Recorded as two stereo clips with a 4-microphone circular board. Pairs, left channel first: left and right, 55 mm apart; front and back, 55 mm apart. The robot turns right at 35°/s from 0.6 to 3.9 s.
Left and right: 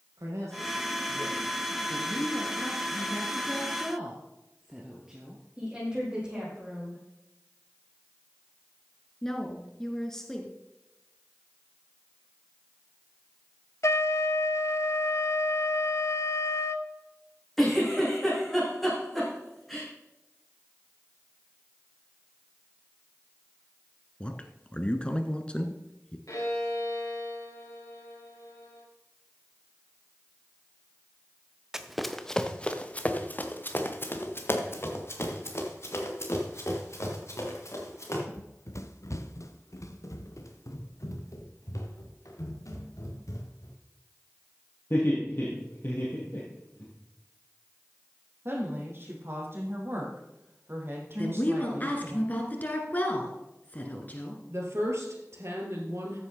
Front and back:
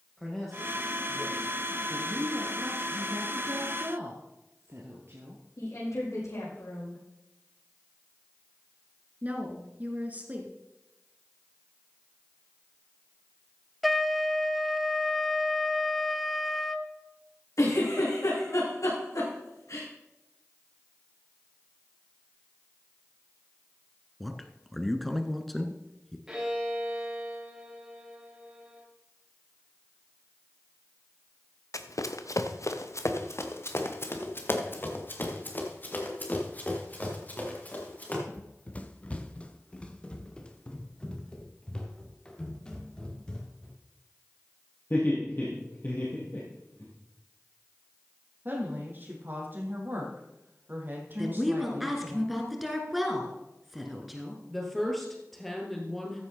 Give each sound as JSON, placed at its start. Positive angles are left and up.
{"t": 0.2, "sound": "a man speaking", "azimuth_deg": -90, "distance_m": 6.0}
{"t": 1.9, "sound": "a woman speaking", "azimuth_deg": 125, "distance_m": 1.8}
{"t": 5.6, "sound": "a woman speaking", "azimuth_deg": -15, "distance_m": 7.0}
{"t": 9.2, "sound": "a woman speaking", "azimuth_deg": 165, "distance_m": 1.8}
{"t": 13.8, "sound": "a trumpet", "azimuth_deg": 90, "distance_m": 0.6}
{"t": 17.6, "sound": "a giggle", "azimuth_deg": 0, "distance_m": 7.5}
{"t": 24.2, "sound": "a man speaking", "azimuth_deg": 85, "distance_m": 1.1}
{"t": 26.3, "sound": "a violin", "azimuth_deg": 100, "distance_m": 4.5}
{"t": 31.7, "sound": "running footsteps", "azimuth_deg": -10, "distance_m": 1.0}
{"t": 38.3, "sound": "running footsteps", "azimuth_deg": 55, "distance_m": 0.7}
{"t": 44.9, "sound": "laughter", "azimuth_deg": 45, "distance_m": 4.0}
{"t": 48.5, "sound": "a woman speaking", "azimuth_deg": -130, "distance_m": 3.5}
{"t": 51.2, "sound": "a woman speaking", "azimuth_deg": 90, "distance_m": 1.9}
{"t": 54.5, "sound": "a woman speaking", "azimuth_deg": -90, "distance_m": 3.0}